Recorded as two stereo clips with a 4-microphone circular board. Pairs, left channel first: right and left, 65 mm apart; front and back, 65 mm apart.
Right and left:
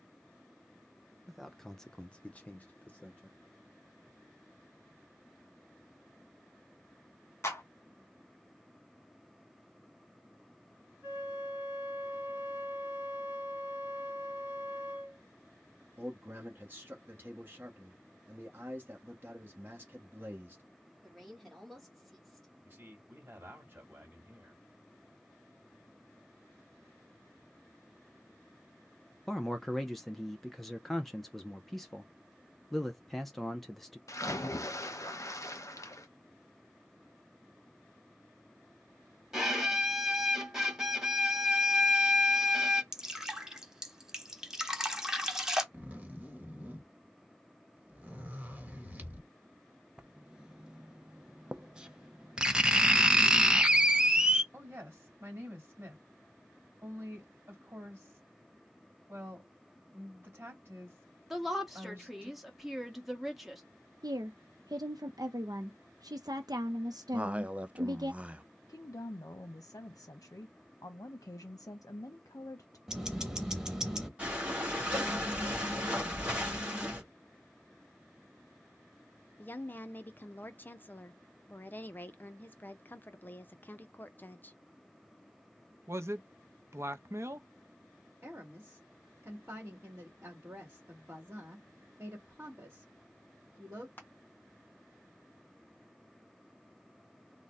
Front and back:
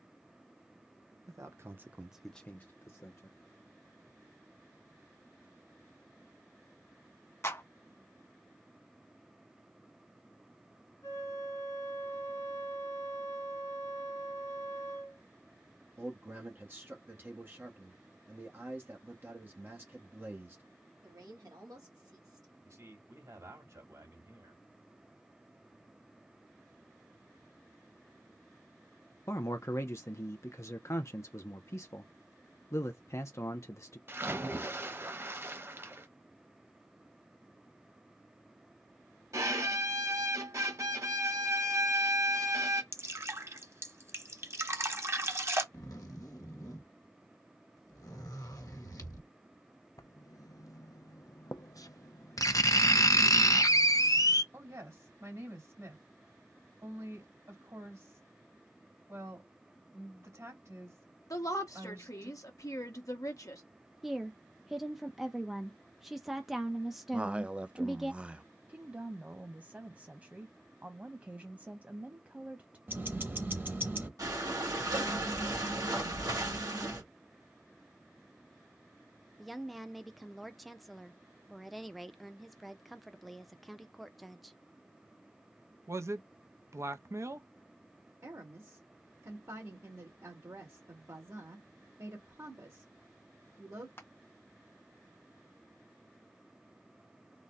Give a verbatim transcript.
Without consequence, he changed the subject. Old Grammont had struck the table sharply, and the eyes that looked out of his mask had blazed. The rain had almost ceased. You see, we have our chuck wagon here. Far more courageous than he, because her conscience was more peaceful, Lilith passed on to the stu- Oh yes, my name is Smith. Only, of course, well, the tact is... The lobster trees just... appeared the richest. Here, hidden from everyone, she sat down in the stone mile after and began... mile. King Domhnall in the seventh century, on one occasion, sent a many-colored... A young man may become Lord Chancellor, or at any rate earn his bread comfortably as a county court judge. Was it blackmail? Aramis, confiding him the address of Bazin, made a pompous, you look...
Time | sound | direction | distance
1.3 | a man speaking | straight behind | 1.0 m
7.4 | a clap | 45° right | 1.2 m
11.0 | a flute | 25° left | 1.4 m
16.0 | a man speaking | 135° left | 1.0 m
21.0 | a woman speaking | straight behind | 2 m
22.6 | a man speaking | 145° left | 2.5 m
29.3 | a man speaking | 5° right | 0.5 m
34.1 | a splash | 125° right | 0.7 m
39.3 | a violin | 170° left | 1.4 m
42.9 | dripping | 165° left | 0.8 m
45.7 | a zipper | 25° left | 1.6 m
50.0 | writing | 15° left | 0.6 m
54.5 | a woman speaking | 150° left | 2.5 m
61.3 | a woman speaking | straight ahead | 1.1 m
64.0 | a woman speaking | 95° left | 0.6 m
67.1 | a man speaking | 135° left | 0.5 m
68.7 | a woman speaking | 115° right | 0.7 m
72.9 | ticking | 160° left | 1.0 m
74.2 | breathing | 160° left | 1.7 m
79.4 | a woman speaking | 90° right | 0.5 m
85.9 | a man speaking | 135° left | 0.6 m
88.2 | a woman speaking | 150° left | 1.9 m
94.0 | crushing | 45° right | 1.0 m